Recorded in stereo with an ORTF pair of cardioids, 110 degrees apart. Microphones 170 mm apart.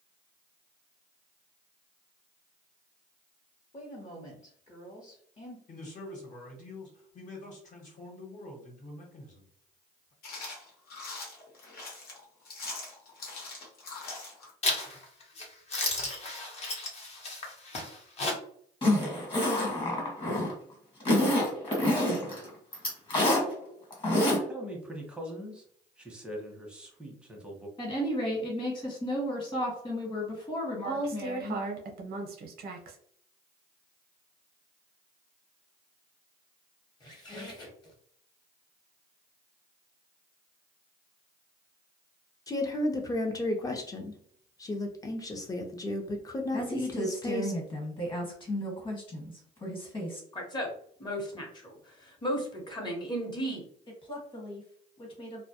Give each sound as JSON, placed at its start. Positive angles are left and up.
{"t": 3.7, "sound": "a woman speaking", "azimuth_deg": 30, "distance_m": 0.8}
{"t": 5.7, "sound": "a man speaking", "azimuth_deg": 50, "distance_m": 1.1}
{"t": 10.2, "sound": "chewing", "azimuth_deg": 70, "distance_m": 1.0}
{"t": 14.6, "sound": "a zipper", "azimuth_deg": 40, "distance_m": 0.8}
{"t": 18.8, "sound": "a zipper", "azimuth_deg": 30, "distance_m": 1.3}
{"t": 24.5, "sound": "a man speaking", "azimuth_deg": -5, "distance_m": 0.8}
{"t": 27.8, "sound": "a woman speaking", "azimuth_deg": 30, "distance_m": 1.3}
{"t": 30.8, "sound": "a woman speaking", "azimuth_deg": -65, "distance_m": 0.8}
{"t": 37.0, "sound": "a squeak", "azimuth_deg": 25, "distance_m": 1.0}
{"t": 42.5, "sound": "a woman speaking", "azimuth_deg": 20, "distance_m": 0.6}
{"t": 46.5, "sound": "a woman speaking", "azimuth_deg": 30, "distance_m": 1.3}
{"t": 50.3, "sound": "a woman speaking", "azimuth_deg": 25, "distance_m": 0.9}
{"t": 53.9, "sound": "a woman speaking", "azimuth_deg": 30, "distance_m": 1.2}